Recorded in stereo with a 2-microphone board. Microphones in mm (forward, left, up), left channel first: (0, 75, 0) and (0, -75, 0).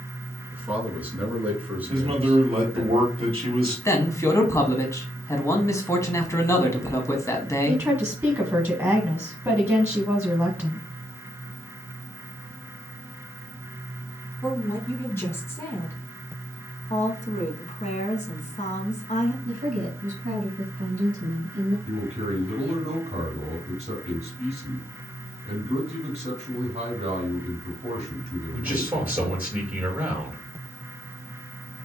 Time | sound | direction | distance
0.5 | a man speaking | 10° right (ahead or behind) | 2 m
1.9 | a man speaking | 40° right (ahead or behind) | 3.5 m
3.9 | a man speaking | 20° left (ahead or behind) | 1.3 m
7.7 | a woman speaking | 10° right (ahead or behind) | 1.4 m
14.4 | a woman speaking | 15° left (ahead or behind) | 1.9 m
16.9 | a woman speaking | 50° left (ahead or behind) | 1.5 m
19.4 | a woman speaking | 55° right (ahead or behind) | 3 m
21.9 | a man speaking | 50° right (ahead or behind) | 3.5 m
28.5 | a man speaking | 15° right (ahead or behind) | 3.5 m